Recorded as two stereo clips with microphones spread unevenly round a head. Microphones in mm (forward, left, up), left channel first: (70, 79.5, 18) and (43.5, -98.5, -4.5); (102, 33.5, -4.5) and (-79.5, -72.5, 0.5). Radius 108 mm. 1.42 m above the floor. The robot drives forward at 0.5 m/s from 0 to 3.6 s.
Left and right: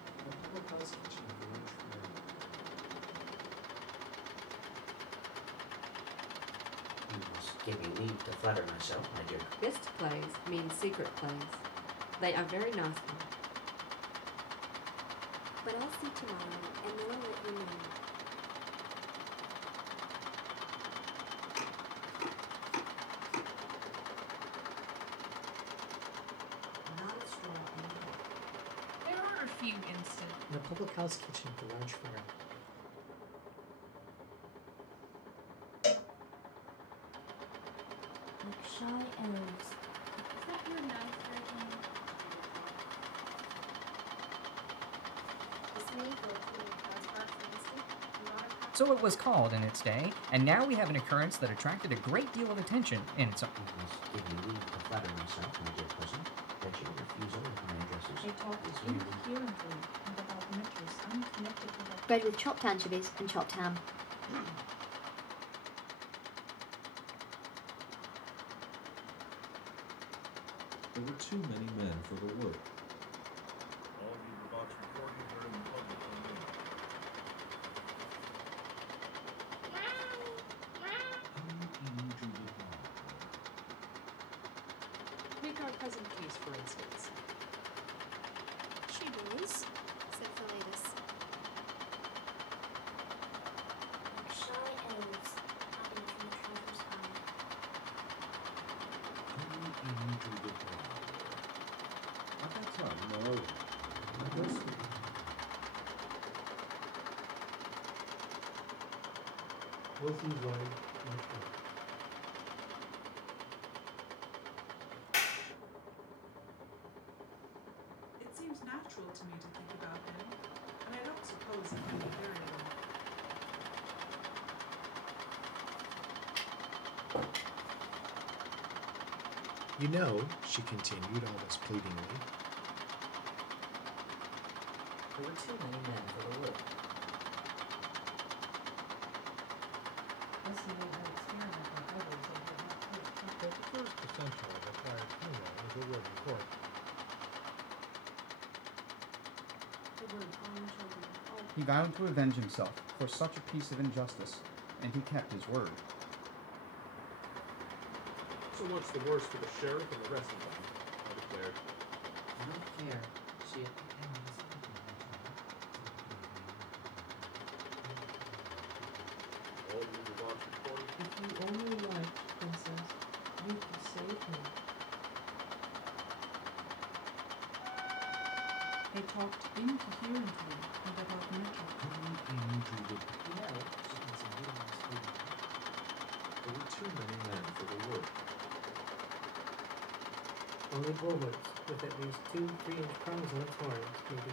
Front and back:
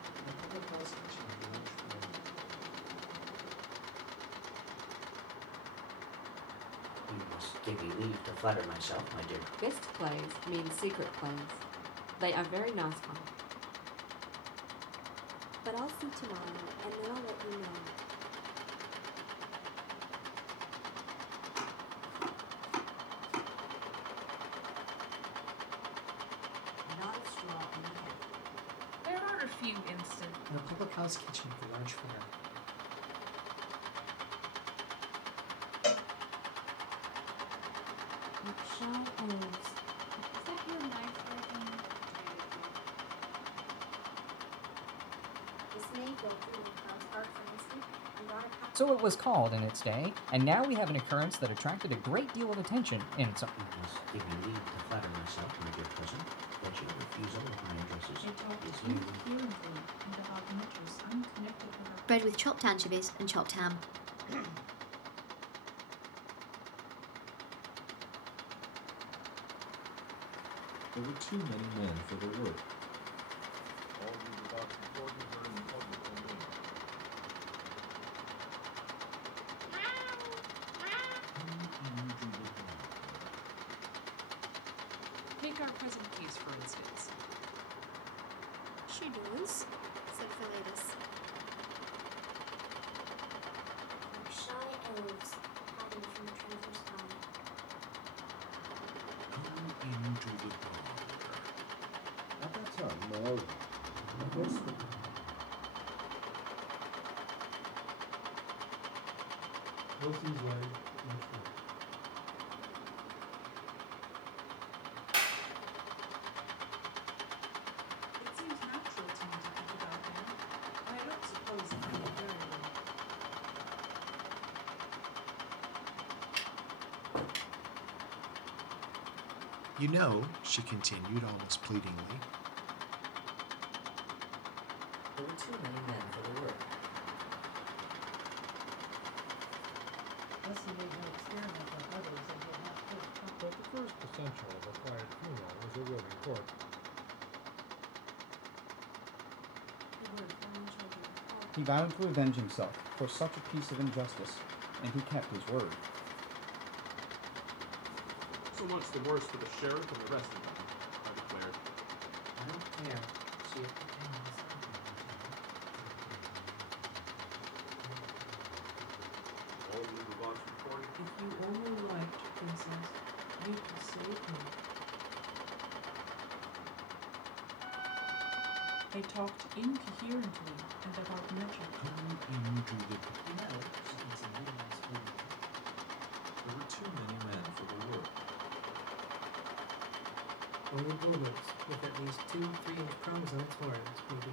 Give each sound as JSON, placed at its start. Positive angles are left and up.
{"t": 0.2, "sound": "a man speaking", "azimuth_deg": 75, "distance_m": 3.5}
{"t": 7.1, "sound": "a man speaking", "azimuth_deg": 125, "distance_m": 4.5}
{"t": 9.6, "sound": "a woman speaking", "azimuth_deg": 140, "distance_m": 1.1}
{"t": 15.7, "sound": "a woman speaking", "azimuth_deg": 135, "distance_m": 0.8}
{"t": 21.6, "sound": "chopping", "azimuth_deg": 125, "distance_m": 5.5}
{"t": 26.9, "sound": "a woman speaking", "azimuth_deg": -130, "distance_m": 5.0}
{"t": 29.1, "sound": "a woman speaking", "azimuth_deg": -110, "distance_m": 1.7}
{"t": 30.5, "sound": "a man speaking", "azimuth_deg": -155, "distance_m": 1.5}
{"t": 35.8, "sound": "a cowbell", "azimuth_deg": 120, "distance_m": 4.5}
{"t": 38.4, "sound": "a woman speaking", "azimuth_deg": 90, "distance_m": 1.3}
{"t": 40.3, "sound": "a woman speaking", "azimuth_deg": -100, "distance_m": 3.5}
{"t": 45.7, "sound": "a woman speaking", "azimuth_deg": -125, "distance_m": 4.5}
{"t": 48.8, "sound": "a man speaking", "azimuth_deg": -80, "distance_m": 0.6}
{"t": 53.6, "sound": "a man speaking", "azimuth_deg": -150, "distance_m": 2.5}
{"t": 58.2, "sound": "a woman speaking", "azimuth_deg": 175, "distance_m": 2.5}
{"t": 62.1, "sound": "a woman speaking", "azimuth_deg": 165, "distance_m": 0.6}
{"t": 64.3, "sound": "a cough", "azimuth_deg": -100, "distance_m": 1.2}
{"t": 71.0, "sound": "a man speaking", "azimuth_deg": 80, "distance_m": 2.5}
{"t": 74.0, "sound": "a man speaking", "azimuth_deg": 105, "distance_m": 1.1}
{"t": 79.7, "sound": "a cat meowing", "azimuth_deg": -170, "distance_m": 1.6}
{"t": 81.3, "sound": "a man speaking", "azimuth_deg": 95, "distance_m": 1.7}
{"t": 85.4, "sound": "a woman speaking", "azimuth_deg": -175, "distance_m": 0.9}
{"t": 88.9, "sound": "a woman speaking", "azimuth_deg": -110, "distance_m": 0.6}
{"t": 94.1, "sound": "a woman speaking", "azimuth_deg": 125, "distance_m": 5.0}
{"t": 99.3, "sound": "a man speaking", "azimuth_deg": 180, "distance_m": 0.7}
{"t": 102.4, "sound": "a man speaking", "azimuth_deg": -90, "distance_m": 2.0}
{"t": 103.7, "sound": "a whoosh", "azimuth_deg": 160, "distance_m": 1.8}
{"t": 110.0, "sound": "a man speaking", "azimuth_deg": 175, "distance_m": 1.6}
{"t": 115.1, "sound": "a clap", "azimuth_deg": 140, "distance_m": 0.7}
{"t": 118.2, "sound": "a woman speaking", "azimuth_deg": 90, "distance_m": 4.0}
{"t": 121.7, "sound": "a drawer", "azimuth_deg": 110, "distance_m": 1.7}
{"t": 126.4, "sound": "tapping", "azimuth_deg": -145, "distance_m": 4.0}
{"t": 129.8, "sound": "a man speaking", "azimuth_deg": -155, "distance_m": 0.6}
{"t": 135.2, "sound": "a man speaking", "azimuth_deg": -130, "distance_m": 4.5}
{"t": 140.4, "sound": "a man speaking", "azimuth_deg": -115, "distance_m": 1.9}
{"t": 143.4, "sound": "a man speaking", "azimuth_deg": -105, "distance_m": 0.6}
{"t": 150.0, "sound": "a woman speaking", "azimuth_deg": 165, "distance_m": 2.5}
{"t": 151.6, "sound": "a man speaking", "azimuth_deg": -90, "distance_m": 0.7}
{"t": 158.5, "sound": "a man speaking", "azimuth_deg": -150, "distance_m": 1.1}
{"t": 162.4, "sound": "a man speaking", "azimuth_deg": -110, "distance_m": 3.5}
{"t": 163.8, "sound": "a man speaking", "azimuth_deg": -115, "distance_m": 4.0}
{"t": 169.7, "sound": "a man speaking", "azimuth_deg": -155, "distance_m": 4.0}
{"t": 171.0, "sound": "a woman speaking", "azimuth_deg": -135, "distance_m": 1.5}
{"t": 177.6, "sound": "a trumpet", "azimuth_deg": 150, "distance_m": 3.5}
{"t": 178.9, "sound": "a woman speaking", "azimuth_deg": -110, "distance_m": 3.0}
{"t": 181.8, "sound": "a man speaking", "azimuth_deg": 175, "distance_m": 0.6}
{"t": 183.2, "sound": "a man speaking", "azimuth_deg": 160, "distance_m": 1.4}
{"t": 186.4, "sound": "a man speaking", "azimuth_deg": 175, "distance_m": 1.6}
{"t": 190.7, "sound": "a man speaking", "azimuth_deg": 165, "distance_m": 1.7}